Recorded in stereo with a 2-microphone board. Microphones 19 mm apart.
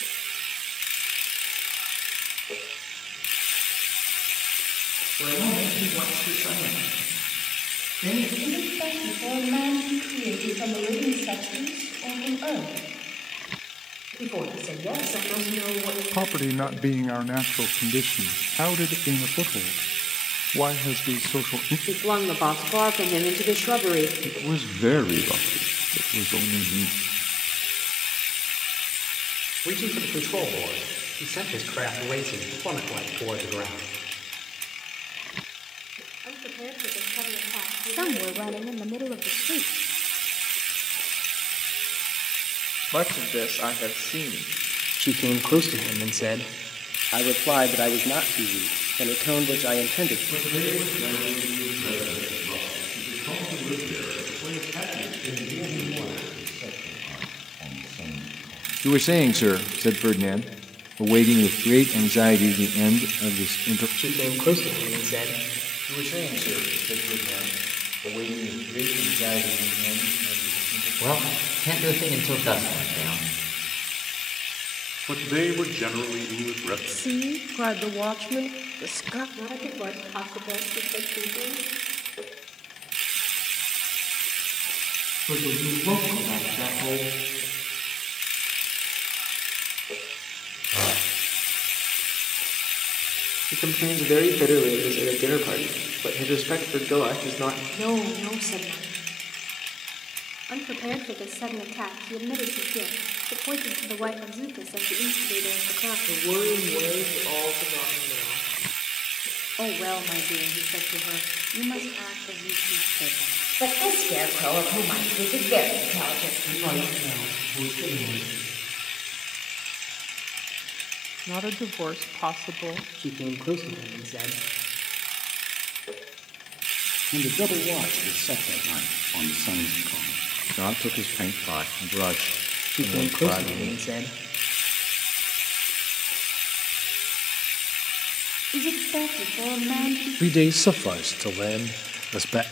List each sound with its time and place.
5.2 s a man speaking: 15° right (ahead or behind), 9 m
8.4 s a woman speaking: 75° right (ahead or behind), 4 m
14.2 s a woman speaking: 65° left (ahead or behind), 4 m
16.1 s a man speaking: 20° left (ahead or behind), 0.5 m
21.9 s a woman speaking: 5° left (ahead or behind), 1.3 m
24.2 s a man speaking: 35° right (ahead or behind), 0.8 m
29.6 s a man speaking: 55° left (ahead or behind), 3 m
36.2 s a woman speaking: 45° left (ahead or behind), 2.5 m
37.8 s a woman speaking: 50° left (ahead or behind), 1.0 m
42.9 s a woman speaking: 40° left (ahead or behind), 1.1 m
45.0 s a man speaking: 35° right (ahead or behind), 0.8 m
47.1 s a man speaking: 45° left (ahead or behind), 0.9 m
50.3 s a man speaking: 70° left (ahead or behind), 6 m
55.3 s a man speaking: 35° left (ahead or behind), 3.5 m
58.8 s a man speaking: 20° left (ahead or behind), 0.5 m
64.0 s a man speaking: 75° right (ahead or behind), 1.9 m
65.9 s a man speaking: 20° left (ahead or behind), 3.5 m
71.0 s a man speaking: 45° left (ahead or behind), 3.5 m
75.1 s a man speaking: 60° right (ahead or behind), 1.9 m
76.9 s a woman speaking: 5° right (ahead or behind), 1.0 m
79.4 s a woman speaking: 65° right (ahead or behind), 2.5 m
85.3 s a woman speaking: 50° right (ahead or behind), 5.5 m
90.7 s a whoosh: 30° left (ahead or behind), 0.7 m
93.5 s a man speaking: 60° left (ahead or behind), 1.9 m
97.7 s a woman speaking: 50° left (ahead or behind), 2.5 m
100.5 s a woman speaking: centre (ahead or behind), 1.7 m
106.1 s a woman speaking: 60° left (ahead or behind), 1.9 m
109.6 s a woman speaking: 5° right (ahead or behind), 1.9 m
113.6 s a woman speaking: 80° left, 3.5 m
116.5 s a man speaking: 25° right (ahead or behind), 5 m
121.3 s a woman speaking: 55° right (ahead or behind), 0.7 m
123.0 s a man speaking: 50° right (ahead or behind), 1.4 m
127.1 s a man speaking: 50° right (ahead or behind), 1.6 m
130.6 s a man speaking: 30° right (ahead or behind), 0.8 m
132.7 s a man speaking: 10° left (ahead or behind), 0.9 m
138.5 s a woman speaking: 60° right (ahead or behind), 2 m
140.2 s a man speaking: 10° right (ahead or behind), 0.5 m